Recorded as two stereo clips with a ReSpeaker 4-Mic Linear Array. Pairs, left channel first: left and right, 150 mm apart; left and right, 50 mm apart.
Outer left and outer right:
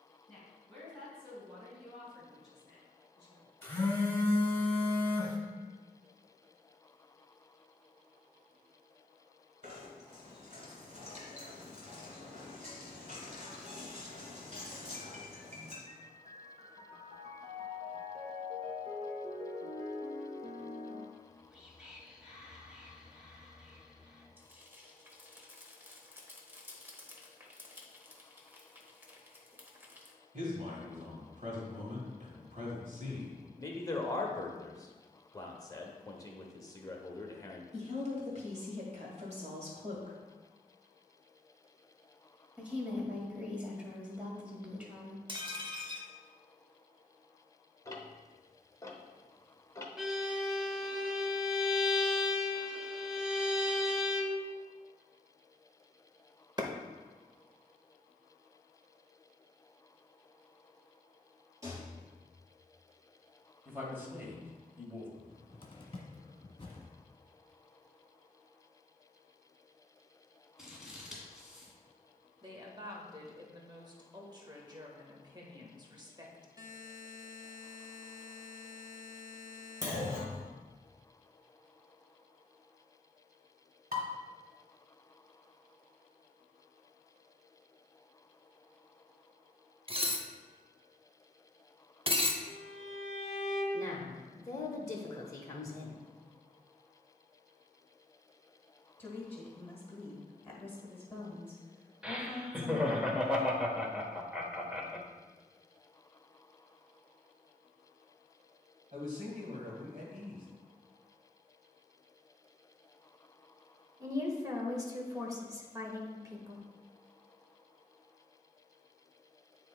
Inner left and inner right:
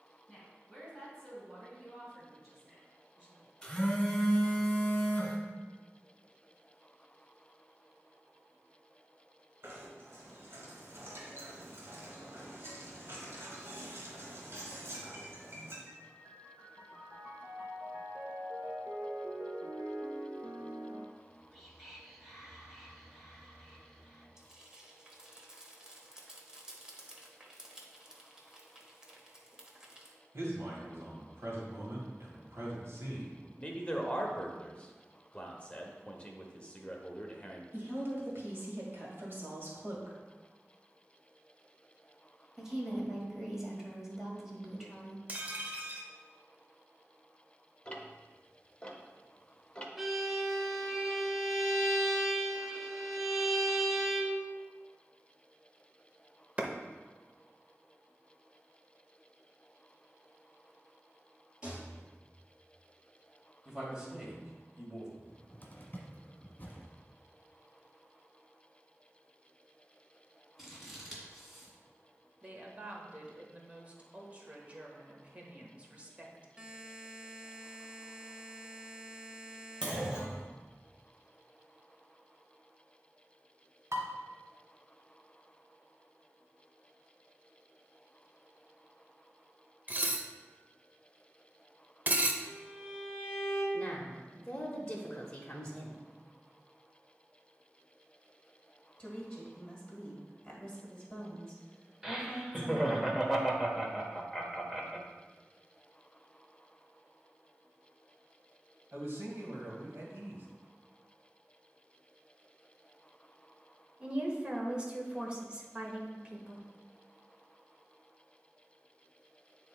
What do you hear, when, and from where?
0.3 s a woman speaking: 10° left (ahead or behind), 3 m; by 3.5 s 5° right (ahead or behind), 6.5 m
3.6 s a phone buzzing: 15° left (ahead or behind), 1.7 m
9.6 s knocking: 55° right (ahead or behind), 2 m
15.9 s a piano: 50° right (ahead or behind), 1.4 m
21.2 s whispering: 5° right (ahead or behind), 1.5 m
24.4 s frying: 15° right (ahead or behind), 1.0 m
30.3 s a man speaking: 55° right (ahead or behind), 1.9 m
33.6 s a man speaking: 25° left (ahead or behind), 0.9 m
37.7 s a woman speaking: 45° right (ahead or behind), 1.9 m
42.6 s a woman speaking: 10° right (ahead or behind), 1.5 m
45.3 s dishes clattering: 30° right (ahead or behind), 0.7 m
47.9 s ticking: 20° left (ahead or behind), 0.8 m
50.0 s a violin: 5° right (ahead or behind), 0.8 m
56.6 s a clap: 30° right (ahead or behind), 0.7 m
61.6 s a rattle: 20° right (ahead or behind), 3 m
63.6 s a man speaking: 15° right (ahead or behind), 1.8 m
65.2 s a cupboard door: 35° left (ahead or behind), 1.4 m
70.6 s scissors: 5° right (ahead or behind), 1.8 m
72.4 s a woman speaking: 25° right (ahead or behind), 1.1 m
76.6 s a buzzer: 25° right (ahead or behind), 0.9 m
79.8 s a clunk: 20° right (ahead or behind), 1.6 m
83.9 s dishes clattering: 70° right (ahead or behind), 1.8 m
89.9 s dishes clattering: 35° right (ahead or behind), 0.6 m
92.4 s a violin: 5° right (ahead or behind), 1.5 m
93.7 s a woman speaking: 20° left (ahead or behind), 0.9 m
99.0 s a woman speaking: 15° left (ahead or behind), 1.7 m
102.0 s laughter: 5° right (ahead or behind), 0.8 m
108.9 s a man speaking: 55° right (ahead or behind), 2 m
114.0 s a woman speaking: 25° right (ahead or behind), 1.1 m